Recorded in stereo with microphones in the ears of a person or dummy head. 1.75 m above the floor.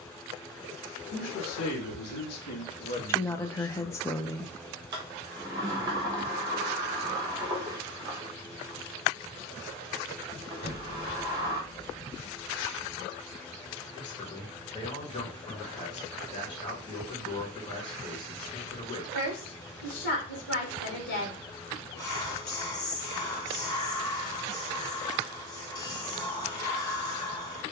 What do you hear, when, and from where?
1.1 s a man speaking: 70° left (ahead or behind), 1.6 m; by 4.1 s 15° left (ahead or behind), 1.3 m
3.1 s a woman speaking: 15° left (ahead or behind), 0.6 m
4.9 s a sliding door: 25° right (ahead or behind), 1.1 m
10.6 s an explosion: 60° left (ahead or behind), 1.7 m
13.9 s a man speaking: 30° left (ahead or behind), 2.5 m
19.1 s a woman speaking: 70° left (ahead or behind), 1.4 m
22.0 s whispering: 25° left (ahead or behind), 1.5 m